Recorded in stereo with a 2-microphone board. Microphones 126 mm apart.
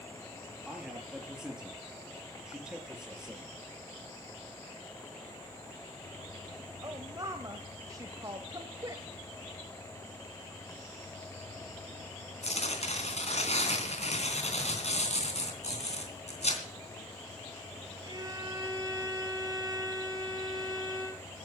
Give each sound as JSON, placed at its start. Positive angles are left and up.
{"t": 0.7, "sound": "a man speaking", "side_deg": -5, "distance_m": 5.5}
{"t": 6.8, "sound": "a woman speaking", "side_deg": -30, "distance_m": 1.6}
{"t": 12.4, "sound": "tearing paper", "side_deg": 60, "distance_m": 3.0}
{"t": 18.0, "sound": "a violin", "side_deg": -30, "distance_m": 2.5}